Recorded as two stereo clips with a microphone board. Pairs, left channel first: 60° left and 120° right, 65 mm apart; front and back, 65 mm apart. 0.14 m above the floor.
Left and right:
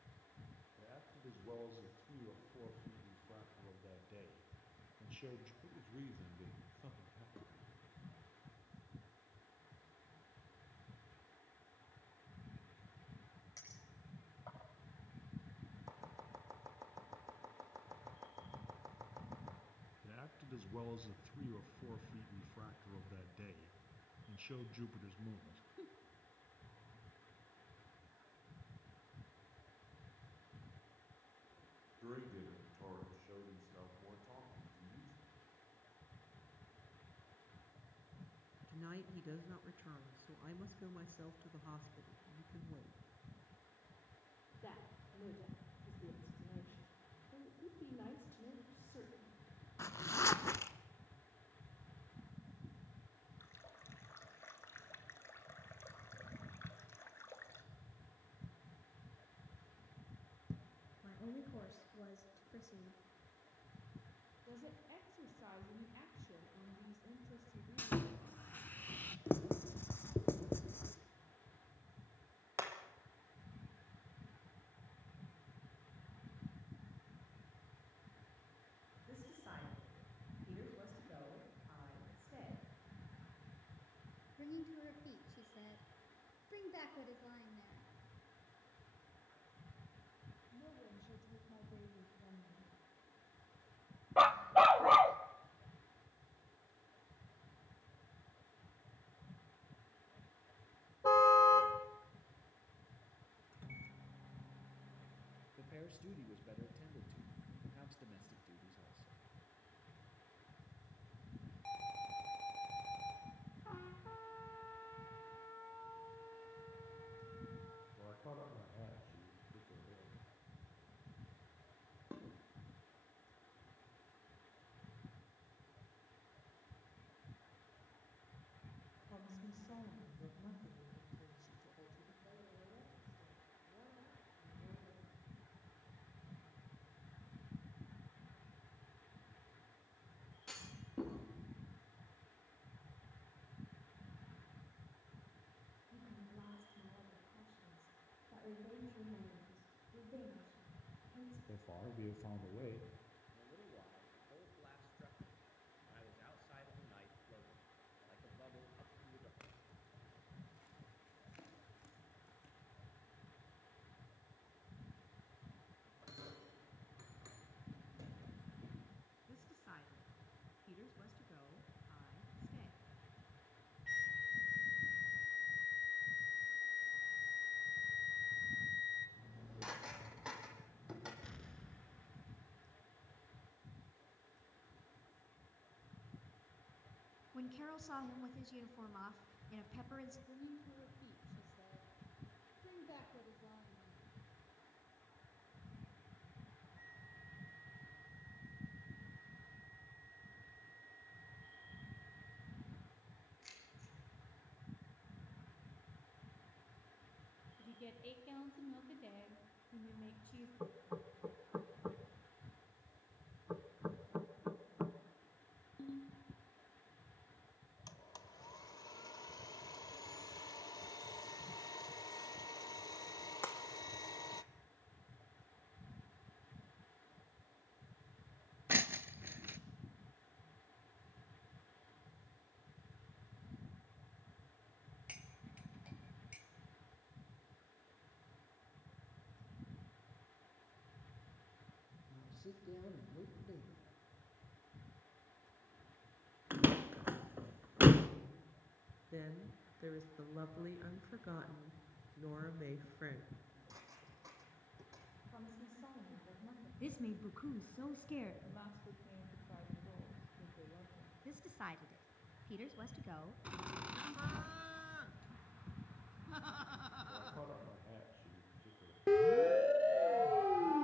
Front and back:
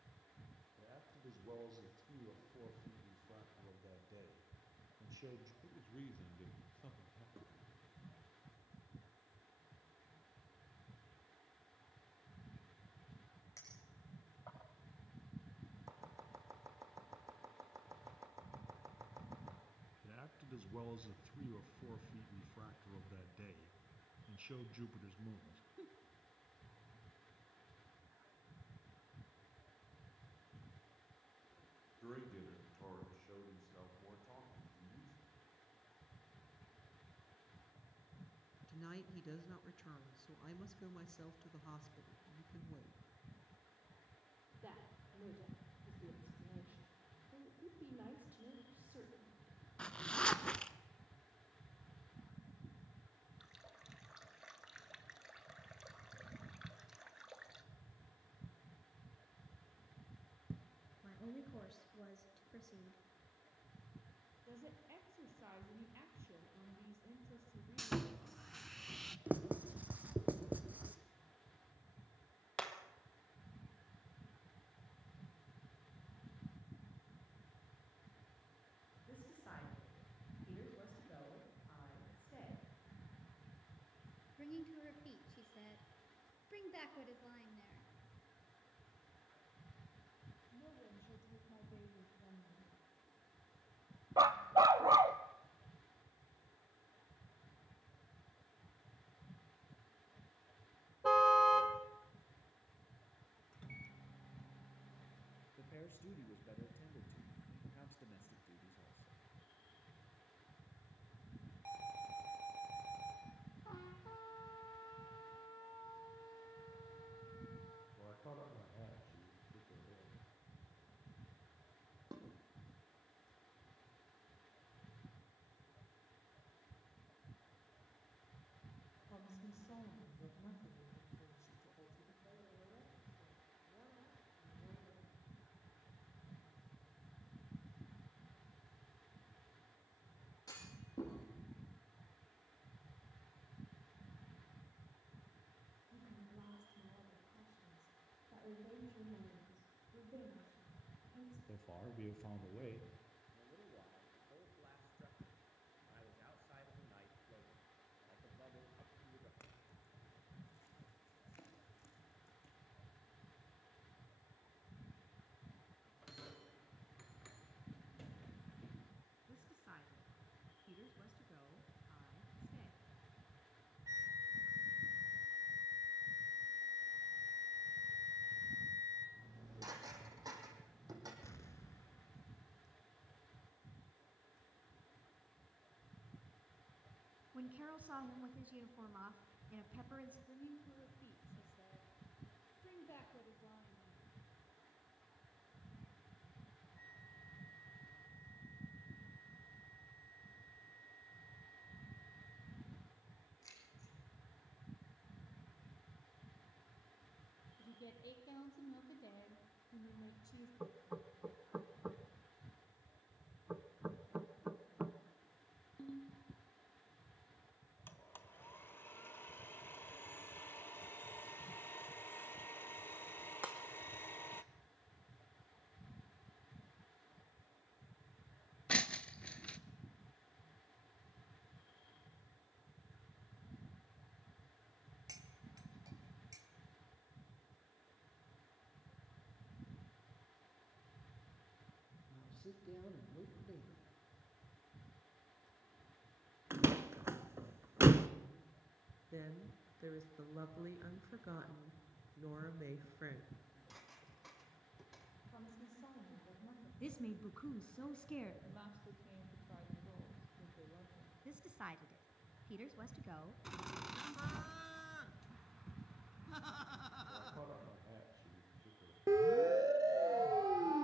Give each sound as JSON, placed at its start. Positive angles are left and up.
{"t": 0.8, "sound": "a man speaking", "azimuth_deg": -175, "distance_m": 5.0}
{"t": 5.6, "sound": "a man speaking", "azimuth_deg": -70, "distance_m": 3.0}
{"t": 7.4, "sound": "dishes clattering", "azimuth_deg": 145, "distance_m": 5.5}
{"t": 13.6, "sound": "a clink", "azimuth_deg": 40, "distance_m": 9.5}
{"t": 15.9, "sound": "chopping", "azimuth_deg": -145, "distance_m": 3.5}
{"t": 20.0, "sound": "a man speaking", "azimuth_deg": -145, "distance_m": 1.1}
{"t": 25.8, "sound": "a giggle", "azimuth_deg": -150, "distance_m": 1.0}
{"t": 32.0, "sound": "a man speaking", "azimuth_deg": -85, "distance_m": 6.5}
{"t": 38.7, "sound": "a woman speaking", "azimuth_deg": -80, "distance_m": 1.5}
{"t": 44.6, "sound": "a woman speaking", "azimuth_deg": 115, "distance_m": 6.0}
{"t": 49.8, "sound": "a zipper", "azimuth_deg": 70, "distance_m": 1.0}
{"t": 53.4, "sound": "a running tap", "azimuth_deg": 100, "distance_m": 1.5}
{"t": 56.6, "sound": "a thud", "azimuth_deg": -120, "distance_m": 0.9}
{"t": 61.0, "sound": "a woman speaking", "azimuth_deg": 85, "distance_m": 2.5}
{"t": 64.5, "sound": "a woman speaking", "azimuth_deg": -135, "distance_m": 4.0}
{"t": 67.8, "sound": "sawing", "azimuth_deg": 85, "distance_m": 0.9}
{"t": 69.3, "sound": "writing", "azimuth_deg": 115, "distance_m": 1.3}
{"t": 72.6, "sound": "hammering", "azimuth_deg": -75, "distance_m": 2.5}
{"t": 79.1, "sound": "a woman speaking", "azimuth_deg": -65, "distance_m": 9.0}
{"t": 84.4, "sound": "a woman speaking", "azimuth_deg": 80, "distance_m": 2.5}
{"t": 90.5, "sound": "a woman speaking", "azimuth_deg": 45, "distance_m": 4.0}
{"t": 94.2, "sound": "a dog barking", "azimuth_deg": 160, "distance_m": 0.9}
{"t": 101.0, "sound": "a car horn", "azimuth_deg": 95, "distance_m": 3.0}
{"t": 103.5, "sound": "a microwave", "azimuth_deg": -75, "distance_m": 1.4}
{"t": 105.6, "sound": "a man speaking", "azimuth_deg": -50, "distance_m": 2.5}
{"t": 111.7, "sound": "an alarm", "azimuth_deg": 135, "distance_m": 3.0}
{"t": 113.7, "sound": "a trumpet", "azimuth_deg": 10, "distance_m": 2.5}
{"t": 118.0, "sound": "a man speaking", "azimuth_deg": 30, "distance_m": 3.5}
{"t": 122.1, "sound": "dishes clattering", "azimuth_deg": -175, "distance_m": 5.0}
{"t": 129.1, "sound": "a woman speaking", "azimuth_deg": 40, "distance_m": 6.0}
{"t": 132.2, "sound": "a woman speaking", "azimuth_deg": -115, "distance_m": 5.5}
{"t": 140.5, "sound": "a clunk", "azimuth_deg": -25, "distance_m": 10.0}
{"t": 145.9, "sound": "a woman speaking", "azimuth_deg": -170, "distance_m": 8.5}
{"t": 151.5, "sound": "a man speaking", "azimuth_deg": 80, "distance_m": 2.5}
{"t": 153.3, "sound": "a man speaking", "azimuth_deg": 135, "distance_m": 3.0}
{"t": 159.4, "sound": "a clink", "azimuth_deg": -50, "distance_m": 5.0}
{"t": 165.8, "sound": "a bell", "azimuth_deg": -90, "distance_m": 4.5}
{"t": 169.3, "sound": "a woman speaking", "azimuth_deg": 125, "distance_m": 1.5}
{"t": 173.9, "sound": "a flute", "azimuth_deg": 155, "distance_m": 2.0}
{"t": 179.2, "sound": "dishes clattering", "azimuth_deg": 165, "distance_m": 4.0}
{"t": 181.2, "sound": "an explosion", "azimuth_deg": -15, "distance_m": 1.2}
{"t": 187.3, "sound": "a woman speaking", "azimuth_deg": 145, "distance_m": 1.6}
{"t": 190.3, "sound": "a woman speaking", "azimuth_deg": 50, "distance_m": 3.5}
{"t": 196.8, "sound": "a flute", "azimuth_deg": -60, "distance_m": 3.0}
{"t": 203.4, "sound": "keys jangling", "azimuth_deg": -30, "distance_m": 5.0}
{"t": 207.6, "sound": "a woman speaking", "azimuth_deg": -5, "distance_m": 4.0}
{"t": 210.6, "sound": "knocking", "azimuth_deg": -135, "distance_m": 0.9}
{"t": 215.8, "sound": "a ringtone", "azimuth_deg": 70, "distance_m": 3.0}
{"t": 217.9, "sound": "a blender", "azimuth_deg": 55, "distance_m": 0.7}
{"t": 223.4, "sound": "breaking glass", "azimuth_deg": 115, "distance_m": 2.5}
{"t": 228.7, "sound": "breaking glass", "azimuth_deg": -70, "distance_m": 0.7}
{"t": 235.1, "sound": "cutlery clinking", "azimuth_deg": 170, "distance_m": 1.5}
{"t": 242.1, "sound": "a man speaking", "azimuth_deg": 75, "distance_m": 4.5}
{"t": 246.5, "sound": "a door slam", "azimuth_deg": -160, "distance_m": 1.0}
{"t": 249.1, "sound": "a woman speaking", "azimuth_deg": -155, "distance_m": 2.0}
{"t": 253.3, "sound": "dishes clattering", "azimuth_deg": -90, "distance_m": 3.5}
{"t": 255.3, "sound": "a woman speaking", "azimuth_deg": -15, "distance_m": 7.5}
{"t": 256.8, "sound": "a woman speaking", "azimuth_deg": 45, "distance_m": 1.3}
{"t": 258.4, "sound": "a woman speaking", "azimuth_deg": 110, "distance_m": 4.0}
{"t": 261.2, "sound": "a woman speaking", "azimuth_deg": -145, "distance_m": 1.0}
{"t": 263.4, "sound": "laughter", "azimuth_deg": -105, "distance_m": 1.1}
{"t": 267.1, "sound": "a man speaking", "azimuth_deg": -170, "distance_m": 4.0}
{"t": 269.1, "sound": "a siren", "azimuth_deg": 155, "distance_m": 2.0}